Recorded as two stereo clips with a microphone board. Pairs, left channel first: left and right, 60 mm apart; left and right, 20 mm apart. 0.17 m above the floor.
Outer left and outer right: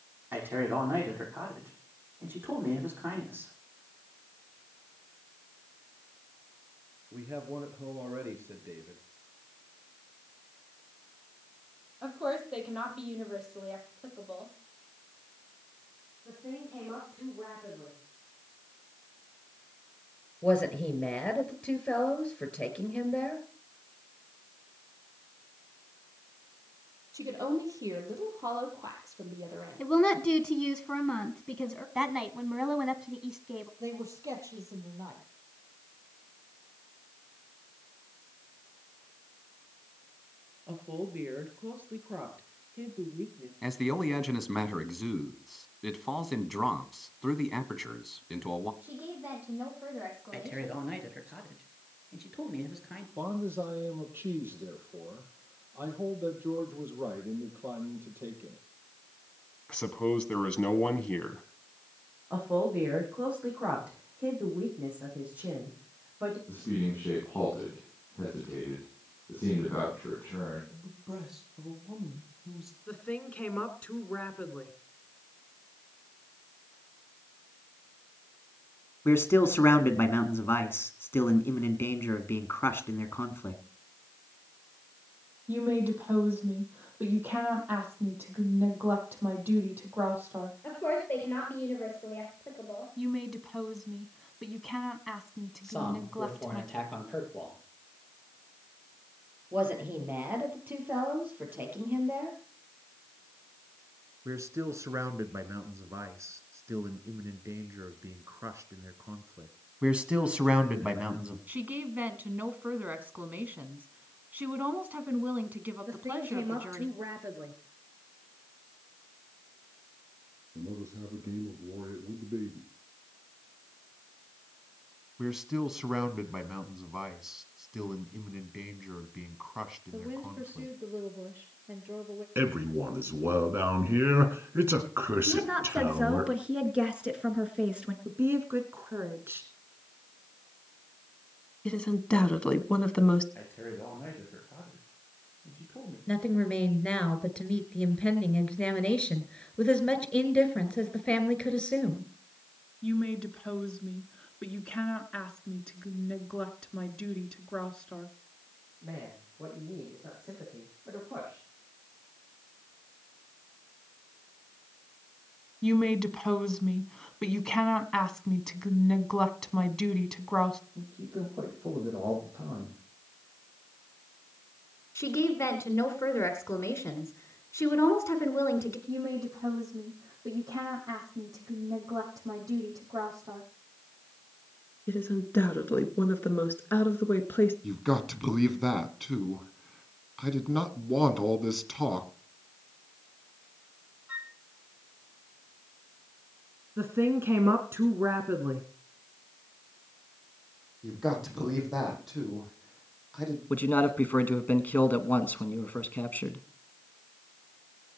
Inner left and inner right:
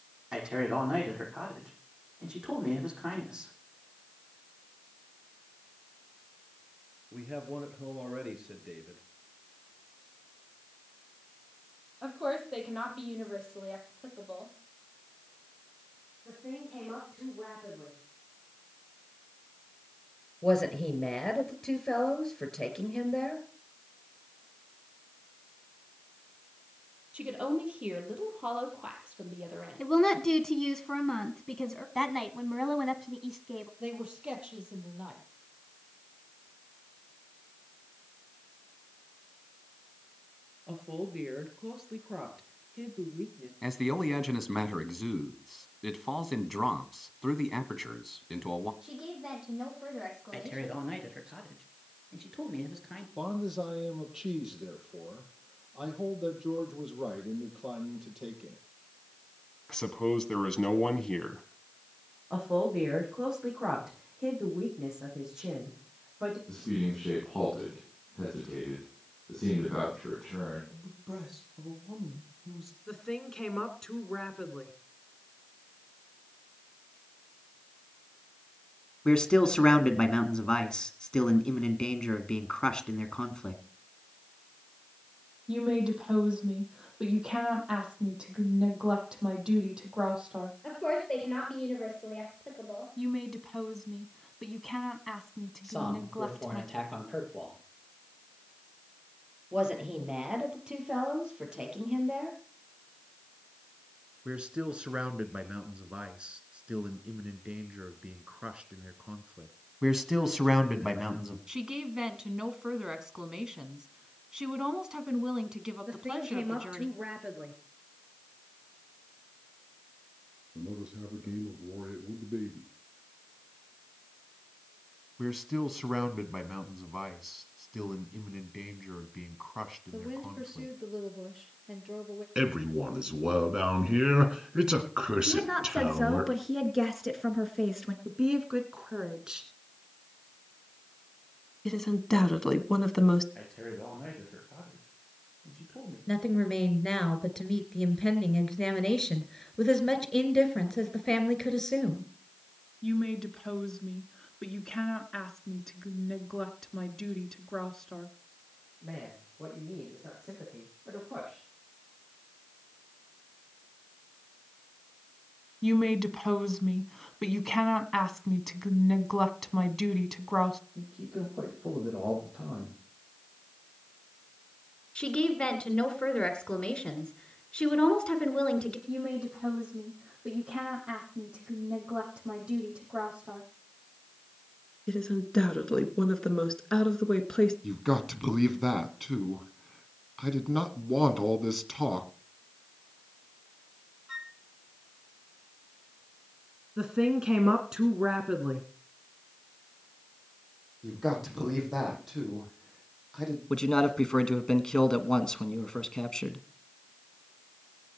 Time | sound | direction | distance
0.3 | a man speaking | 35° right (ahead or behind) | 8 m
7.1 | a man speaking | 45° right (ahead or behind) | 3.5 m
12.0 | a woman speaking | 15° right (ahead or behind) | 5 m
16.2 | a woman speaking | 15° right (ahead or behind) | 8.5 m
20.4 | a woman speaking | 10° left (ahead or behind) | 2.5 m
27.1 | a woman speaking | 70° right (ahead or behind) | 4 m
29.8 | a woman speaking | 15° left (ahead or behind) | 1.1 m
31.9 | a woman speaking | 10° right (ahead or behind) | 1.0 m
33.8 | a man speaking | 65° right (ahead or behind) | 4 m
40.7 | a woman speaking | 30° right (ahead or behind) | 3.5 m
43.6 | a man speaking | centre (ahead or behind) | 1.2 m
48.8 | a woman speaking | 30° right (ahead or behind) | 8.5 m
50.3 | a man speaking | 5° right (ahead or behind) | 3.5 m
53.2 | a man speaking | 35° right (ahead or behind) | 4.5 m
59.7 | a man speaking | 20° left (ahead or behind) | 1.0 m
62.3 | a woman speaking | 20° right (ahead or behind) | 8.5 m
66.5 | a man speaking | 25° left (ahead or behind) | 8.5 m
70.7 | a man speaking | 5° right (ahead or behind) | 4.5 m
72.9 | a woman speaking | 20° left (ahead or behind) | 2 m
79.0 | a man speaking | 40° left (ahead or behind) | 1.7 m
85.5 | a woman speaking | 30° right (ahead or behind) | 5.5 m
90.6 | a woman speaking | 30° left (ahead or behind) | 4.5 m
93.0 | a woman speaking | centre (ahead or behind) | 1.1 m
95.6 | a man speaking | 5° left (ahead or behind) | 5.5 m
99.5 | a woman speaking | 35° right (ahead or behind) | 4.5 m
104.2 | a man speaking | 55° right (ahead or behind) | 1.7 m
109.8 | a man speaking | 20° right (ahead or behind) | 1.7 m
111.5 | a woman speaking | 30° right (ahead or behind) | 1.5 m
115.9 | a woman speaking | 60° right (ahead or behind) | 3 m
120.5 | a man speaking | 55° right (ahead or behind) | 2 m
125.2 | a man speaking | 10° right (ahead or behind) | 1.4 m
129.9 | a woman speaking | 30° right (ahead or behind) | 4 m
132.3 | a man speaking | 40° right (ahead or behind) | 1.9 m
135.3 | a woman speaking | 15° right (ahead or behind) | 3 m
138.1 | a woman speaking | 40° right (ahead or behind) | 1.8 m
141.7 | a woman speaking | 20° left (ahead or behind) | 1.1 m
143.3 | a man speaking | 30° left (ahead or behind) | 8.5 m
146.1 | a woman speaking | 15° left (ahead or behind) | 2 m
152.8 | a woman speaking | 15° left (ahead or behind) | 1.8 m
158.8 | a man speaking | 15° right (ahead or behind) | 7 m
165.6 | a woman speaking | 10° left (ahead or behind) | 1.2 m
170.8 | a man speaking | 30° right (ahead or behind) | 7 m
174.9 | a woman speaking | 45° left (ahead or behind) | 1.9 m
178.9 | a woman speaking | 75° right (ahead or behind) | 6 m
184.9 | a woman speaking | 35° left (ahead or behind) | 1.9 m
187.6 | a man speaking | centre (ahead or behind) | 1.6 m
194.1 | a flute | 25° right (ahead or behind) | 0.8 m
196.8 | a woman speaking | 45° right (ahead or behind) | 1.5 m
200.8 | a man speaking | 5° right (ahead or behind) | 6 m
203.5 | a man speaking | 30° left (ahead or behind) | 1.3 m